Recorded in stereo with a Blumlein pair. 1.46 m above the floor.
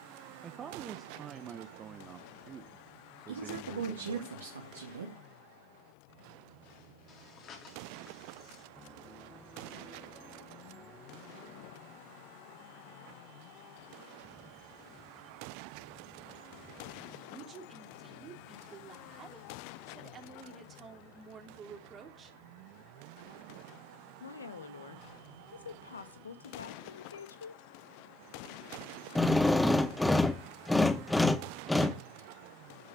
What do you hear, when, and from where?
0.4 s a man speaking: 25° right, 1.0 m
3.3 s a woman speaking: 70° right, 2.5 m
7.1 s breathing: 35° left, 3.5 m
8.8 s a piano: 5° left, 1.4 m
14.2 s a camera shutter: 5° left, 0.8 m
17.3 s a woman speaking: 25° right, 3 m
24.2 s a woman speaking: 70° left, 1.6 m
29.1 s a drill: 5° left, 0.8 m